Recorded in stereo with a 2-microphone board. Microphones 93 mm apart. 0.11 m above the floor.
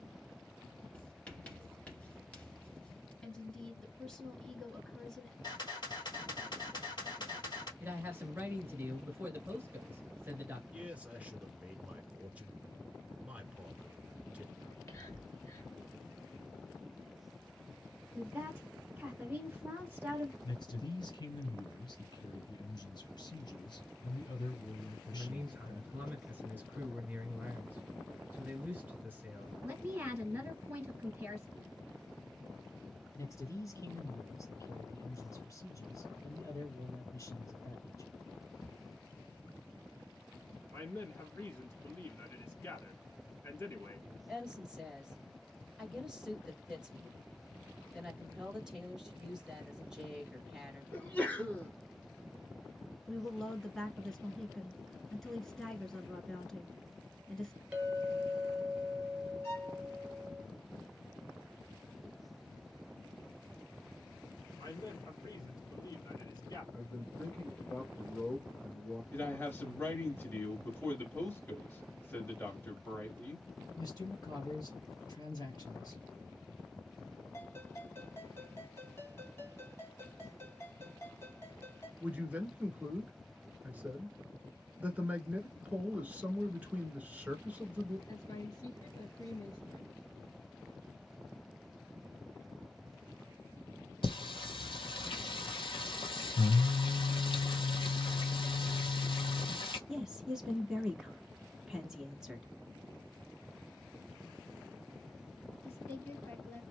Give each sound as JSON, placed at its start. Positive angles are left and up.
{"t": 0.9, "sound": "writing", "side_deg": 15, "distance_m": 1.6}
{"t": 3.2, "sound": "a woman speaking", "side_deg": 5, "distance_m": 1.2}
{"t": 5.4, "sound": "a camera shutter", "side_deg": 55, "distance_m": 1.8}
{"t": 7.8, "sound": "a man speaking", "side_deg": -25, "distance_m": 1.2}
{"t": 10.7, "sound": "a man speaking", "side_deg": -15, "distance_m": 1.1}
{"t": 14.6, "sound": "whispering", "side_deg": 35, "distance_m": 1.6}
{"t": 18.1, "sound": "a woman speaking", "side_deg": -20, "distance_m": 1.5}
{"t": 20.4, "sound": "a man speaking", "side_deg": 55, "distance_m": 2.0}
{"t": 25.1, "sound": "a man speaking", "side_deg": -20, "distance_m": 1.7}
{"t": 29.6, "sound": "a woman speaking", "side_deg": -20, "distance_m": 1.6}
{"t": 33.2, "sound": "a man speaking", "side_deg": 40, "distance_m": 2.0}
{"t": 38.6, "sound": "an explosion", "side_deg": 35, "distance_m": 0.7}
{"t": 40.7, "sound": "a man speaking", "side_deg": 30, "distance_m": 1.8}
{"t": 44.3, "sound": "a woman speaking", "side_deg": -5, "distance_m": 1.3}
{"t": 50.9, "sound": "a sneeze", "side_deg": 15, "distance_m": 1.5}
{"t": 53.1, "sound": "a woman speaking", "side_deg": 5, "distance_m": 1.1}
{"t": 57.7, "sound": "a clink", "side_deg": -15, "distance_m": 1.2}
{"t": 59.4, "sound": "a violin", "side_deg": 35, "distance_m": 1.6}
{"t": 64.6, "sound": "a man speaking", "side_deg": 45, "distance_m": 1.9}
{"t": 66.7, "sound": "a man speaking", "side_deg": 35, "distance_m": 1.6}
{"t": 69.1, "sound": "a man speaking", "side_deg": 25, "distance_m": 1.7}
{"t": 73.8, "sound": "a man speaking", "side_deg": 50, "distance_m": 2.0}
{"t": 77.3, "sound": "a ringtone", "side_deg": 35, "distance_m": 1.4}
{"t": 82.0, "sound": "a man speaking", "side_deg": -20, "distance_m": 1.1}
{"t": 88.1, "sound": "a woman speaking", "side_deg": 45, "distance_m": 2.5}
{"t": 94.0, "sound": "singing", "side_deg": 70, "distance_m": 0.6}
{"t": 99.9, "sound": "a woman speaking", "side_deg": -5, "distance_m": 1.1}
{"t": 105.6, "sound": "a woman speaking", "side_deg": 30, "distance_m": 1.6}